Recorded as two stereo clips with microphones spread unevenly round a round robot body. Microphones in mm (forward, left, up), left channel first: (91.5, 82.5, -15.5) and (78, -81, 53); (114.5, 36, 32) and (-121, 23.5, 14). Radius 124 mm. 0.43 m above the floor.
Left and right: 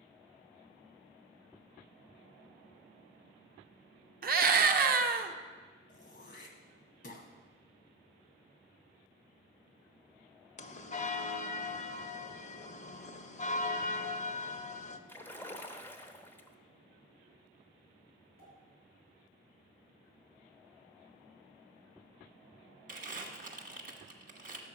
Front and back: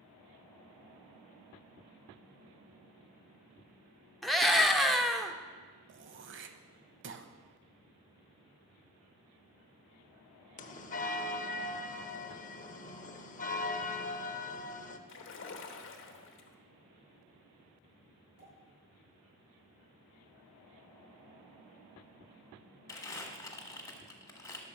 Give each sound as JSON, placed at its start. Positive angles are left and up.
{"t": 4.2, "sound": "a scream", "azimuth_deg": -95, "distance_m": 0.8}
{"t": 5.9, "sound": "throat clearing", "azimuth_deg": 140, "distance_m": 0.8}
{"t": 10.6, "sound": "a bell", "azimuth_deg": 60, "distance_m": 0.8}
{"t": 15.1, "sound": "a splash", "azimuth_deg": 30, "distance_m": 1.1}
{"t": 18.4, "sound": "a pop", "azimuth_deg": 180, "distance_m": 5.5}
{"t": 22.9, "sound": "crumpling", "azimuth_deg": -65, "distance_m": 1.5}